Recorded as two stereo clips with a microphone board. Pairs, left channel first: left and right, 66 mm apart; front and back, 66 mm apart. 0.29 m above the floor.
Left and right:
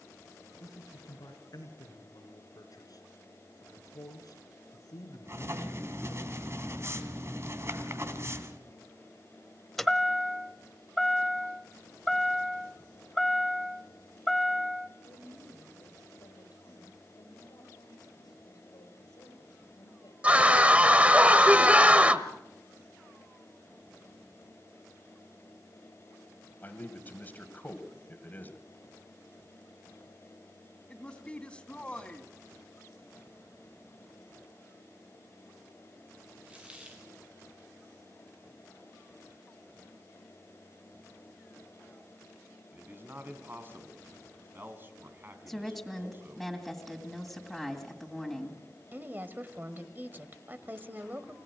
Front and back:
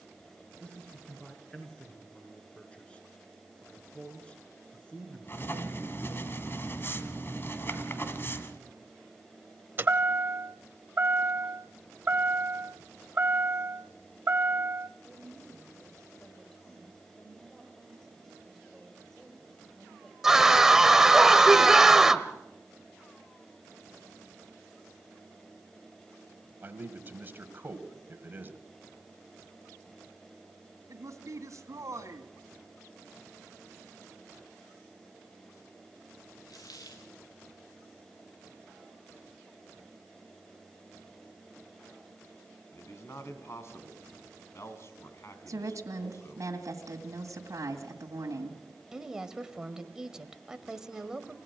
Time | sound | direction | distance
0.6 | a man speaking | 70° left | 3.5 m
5.2 | writing | 50° right | 1.9 m
9.8 | a chime | 175° left | 1.0 m
15.0 | a woman speaking | 80° left | 7 m
20.2 | a scream | 115° right | 1.0 m
26.6 | a man speaking | 140° left | 1.9 m
30.9 | a man speaking | 160° left | 2 m
36.5 | a dropped coin | 15° right | 3 m
42.7 | a man speaking | 40° right | 3 m
45.5 | a woman speaking | straight behind | 2.5 m
48.9 | a woman speaking | 110° right | 1.3 m